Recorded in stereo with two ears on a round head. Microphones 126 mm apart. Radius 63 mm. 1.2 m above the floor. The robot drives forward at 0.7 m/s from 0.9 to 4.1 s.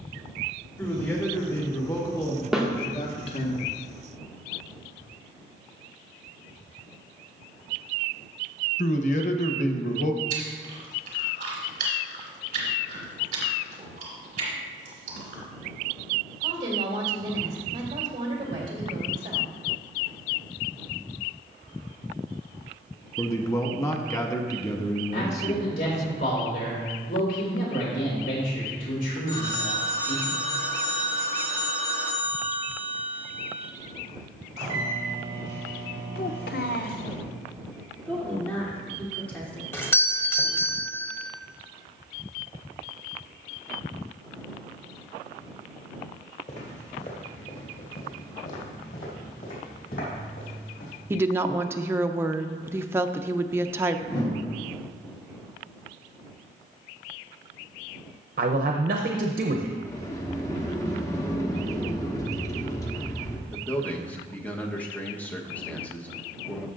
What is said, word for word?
Through the editor of the irrevocable of African Through the editor being revoked. Often while watching the nest, my thoughts wandered away to the grove itself. Where they dwelt not gathered together in one After the death of Balder, Loki never again ventured to intrude himself deeply. Probably not, he protested. He did not want to hear a word, but he felt that he would be a tyrant. I will have nothing to do with it. The buildings, begun under strange circumstances, were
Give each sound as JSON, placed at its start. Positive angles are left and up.
{"t": 0.8, "sound": "a man speaking", "side_deg": 20, "distance_m": 3.0}
{"t": 2.5, "sound": "a snare drum", "side_deg": -5, "distance_m": 1.8}
{"t": 8.8, "sound": "a man speaking", "side_deg": 55, "distance_m": 1.0}
{"t": 10.3, "sound": "chewing", "side_deg": -60, "distance_m": 2.5}
{"t": 16.4, "sound": "a woman speaking", "side_deg": -35, "distance_m": 3.0}
{"t": 23.2, "sound": "a man speaking", "side_deg": 20, "distance_m": 0.9}
{"t": 25.1, "sound": "a man speaking", "side_deg": 70, "distance_m": 2.5}
{"t": 29.3, "sound": "a phone ringing", "side_deg": 25, "distance_m": 2.0}
{"t": 34.6, "sound": "a microwave", "side_deg": -30, "distance_m": 3.5}
{"t": 36.1, "sound": "a child speaking", "side_deg": 70, "distance_m": 0.7}
{"t": 38.0, "sound": "a woman speaking", "side_deg": 10, "distance_m": 3.0}
{"t": 39.7, "sound": "a doorbell", "side_deg": 20, "distance_m": 1.2}
{"t": 46.5, "sound": "footsteps", "side_deg": 55, "distance_m": 1.9}
{"t": 51.1, "sound": "a woman speaking", "side_deg": -15, "distance_m": 0.5}
{"t": 54.1, "sound": "a whoosh", "side_deg": 40, "distance_m": 2.0}
{"t": 58.4, "sound": "a man speaking", "side_deg": -65, "distance_m": 0.8}
{"t": 59.9, "sound": "a sliding door", "side_deg": 25, "distance_m": 1.0}
{"t": 63.5, "sound": "a man speaking", "side_deg": 10, "distance_m": 1.1}